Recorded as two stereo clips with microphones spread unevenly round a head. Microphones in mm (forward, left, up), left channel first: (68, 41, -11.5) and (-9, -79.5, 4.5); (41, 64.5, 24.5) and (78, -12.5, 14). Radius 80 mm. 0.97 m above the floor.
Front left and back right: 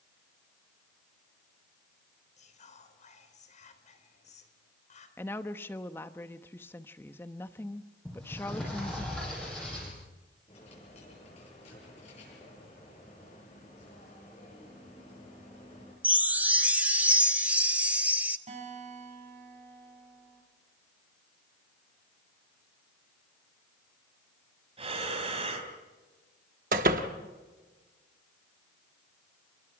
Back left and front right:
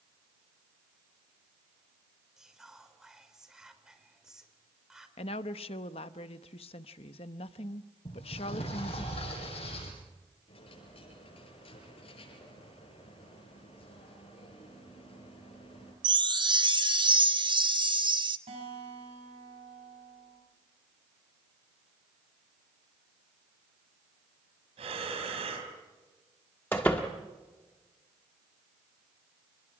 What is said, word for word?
An outer show elaborated through centuries, and nothing but charlatans.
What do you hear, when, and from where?
2.4 s whispering: 20° left, 3.5 m
5.2 s a woman speaking: 135° left, 0.9 m
8.1 s a sliding door: 145° left, 6.5 m
10.5 s a dropped coin: 115° left, 9 m
16.0 s a chime: 40° right, 1.0 m
18.5 s a guitar: 85° right, 9.5 m
24.8 s breathing: 75° right, 3.5 m
26.7 s a door slam: 165° right, 1.3 m